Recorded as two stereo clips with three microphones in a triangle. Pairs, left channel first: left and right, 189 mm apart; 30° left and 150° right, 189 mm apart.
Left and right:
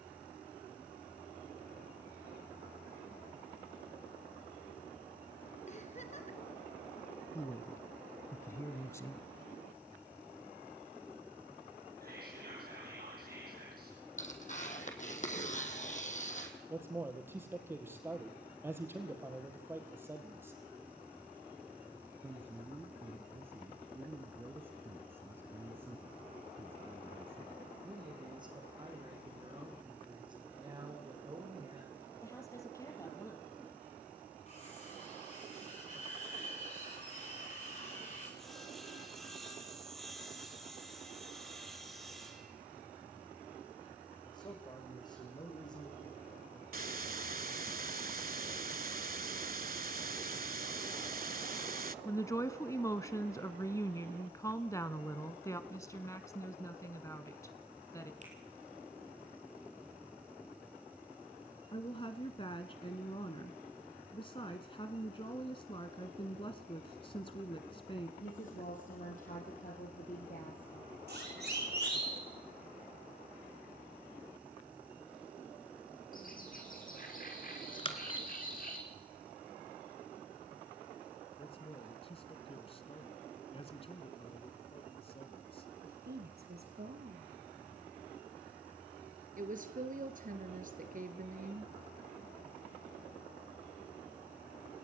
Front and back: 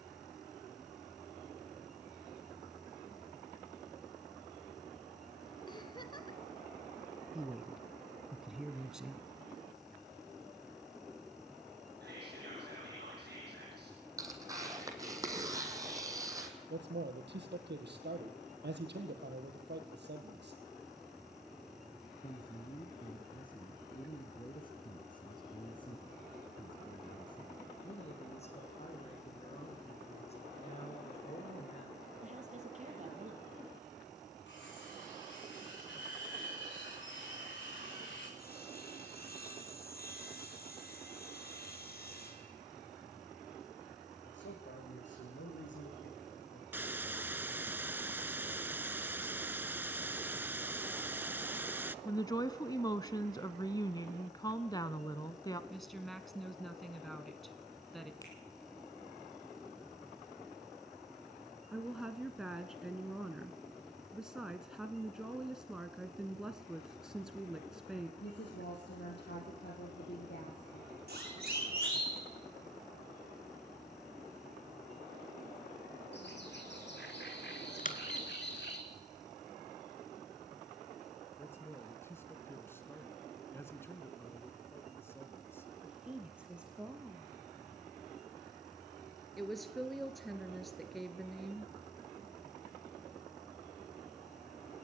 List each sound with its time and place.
5.7 s a giggle: 80° left, 1.7 m
7.3 s a man speaking: 130° left, 1.0 m
12.0 s whispering: 125° right, 6.5 m
14.2 s tearing paper: 140° left, 3 m
16.7 s a man speaking: 170° right, 4 m
22.2 s a man speaking: 20° right, 2 m
27.8 s a man speaking: 25° right, 7 m
32.2 s a woman speaking: 160° left, 4 m
34.5 s cutlery clinking: 40° left, 8 m
38.4 s sawing: straight ahead, 4.5 m
44.2 s a man speaking: 20° left, 7 m
46.7 s a hiss: 75° right, 0.6 m
52.0 s a woman speaking: 50° left, 1.1 m
55.7 s a woman speaking: 120° left, 1.0 m
58.2 s a finger snap: 45° right, 4.5 m
61.7 s a woman speaking: 125° left, 1.4 m
68.2 s a woman speaking: 45° left, 5.5 m
71.1 s a siren: 115° right, 8.5 m
76.1 s a bird: 50° left, 3 m
77.8 s a splash: 40° left, 1.8 m
81.4 s a man speaking: 95° left, 1.8 m
85.8 s a woman speaking: 65° right, 3.5 m
89.4 s a woman speaking: 60° right, 2.5 m